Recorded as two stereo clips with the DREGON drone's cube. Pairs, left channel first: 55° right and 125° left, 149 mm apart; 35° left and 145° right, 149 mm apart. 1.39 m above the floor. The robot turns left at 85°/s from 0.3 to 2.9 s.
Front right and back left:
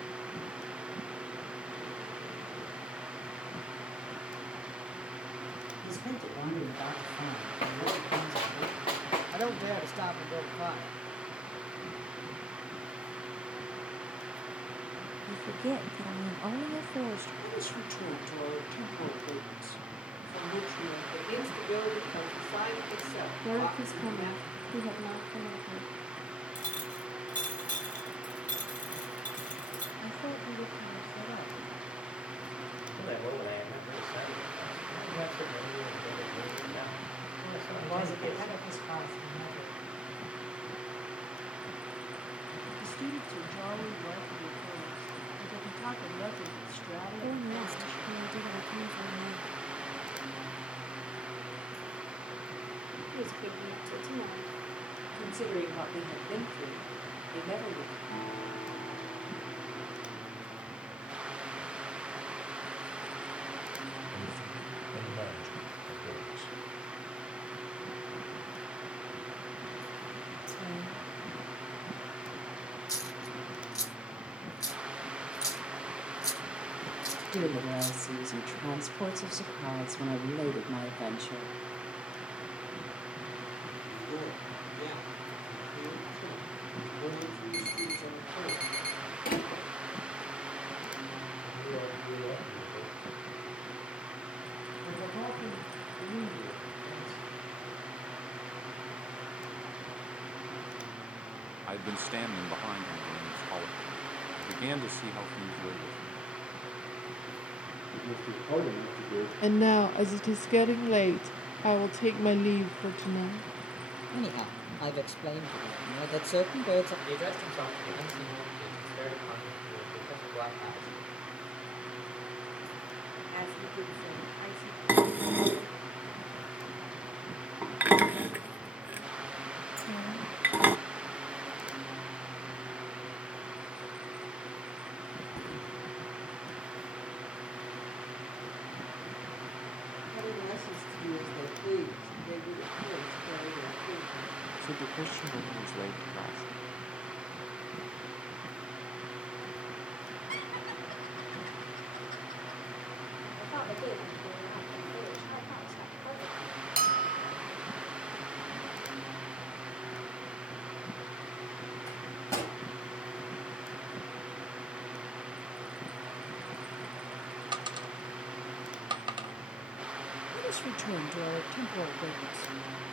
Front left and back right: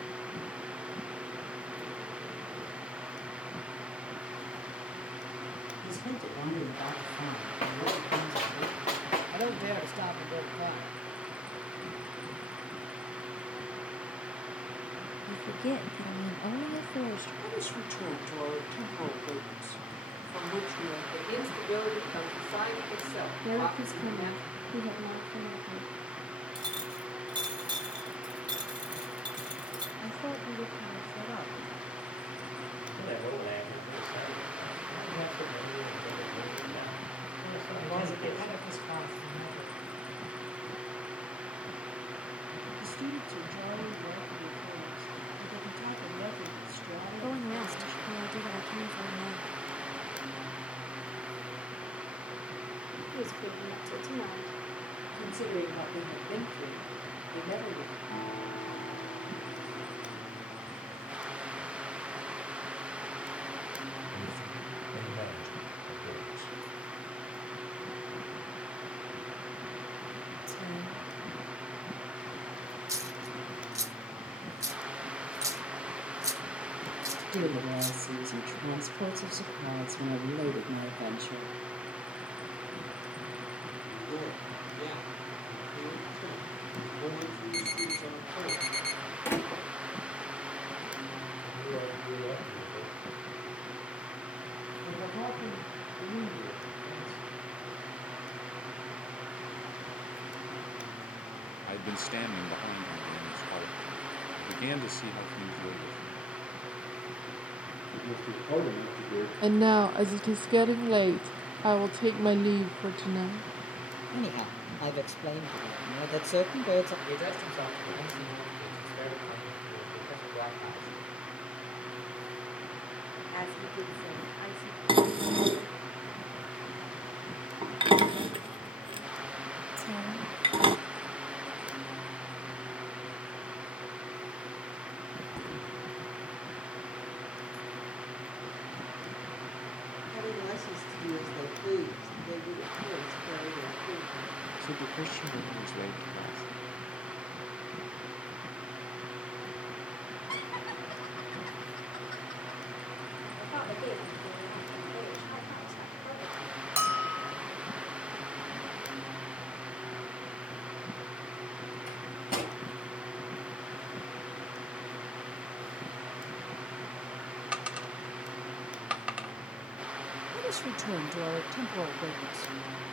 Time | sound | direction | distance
5.8 | a man speaking | 10° left | 9.5 m
7.6 | running footsteps | 10° right | 6 m
9.3 | a man speaking | 170° right | 1.5 m
15.3 | a woman speaking | 55° left | 0.8 m
17.4 | a woman speaking | 40° right | 3 m
21.1 | a man speaking | 15° right | 5.5 m
23.4 | a woman speaking | 165° right | 2.5 m
26.6 | a clink | 85° right | 1.9 m
30.0 | a woman speaking | 40° right | 2 m
32.9 | a man speaking | 10° left | 5.5 m
37.8 | a man speaking | 15° left | 7 m
42.8 | a woman speaking | 140° right | 2 m
47.2 | a woman speaking | 120° left | 0.6 m
53.1 | a woman speaking | 100° left | 3.5 m
55.0 | a woman speaking | 35° left | 4 m
58.1 | a guitar | 20° right | 9 m
64.1 | a man speaking | 30° left | 5.5 m
70.5 | a woman speaking | 40° left | 3.5 m
72.9 | a dropped coin | 100° right | 1.2 m
77.3 | a woman speaking | 150° right | 1.9 m
83.8 | a man speaking | 10° right | 3.5 m
87.5 | an alarm | 120° left | 2 m
89.2 | a door slam | 40° right | 2.5 m
91.4 | a man speaking | 20° right | 6 m
94.8 | a man speaking | 5° right | 7 m
101.7 | a man speaking | 50° left | 0.6 m
107.9 | a man speaking | straight ahead | 4 m
109.4 | a woman speaking | 90° right | 0.5 m
114.1 | a man speaking | 5° right | 1.1 m
117.1 | a man speaking | 30° left | 5.5 m
123.3 | a woman speaking | 90° left | 3 m
124.9 | dishes clattering | 165° right | 0.7 m
129.8 | a woman speaking | 70° right | 1.9 m
135.3 | a thud | 35° right | 1.3 m
140.1 | a woman speaking | 30° right | 5 m
144.6 | a man speaking | 20° left | 0.8 m
150.3 | laughter | 105° left | 3.5 m
153.4 | a woman speaking | 5° left | 5 m
156.8 | a bell | 140° left | 0.7 m
161.9 | a microwave | 15° left | 8.5 m
167.5 | a dropped coin | 140° left | 0.8 m
170.3 | a woman speaking | 80° right | 0.7 m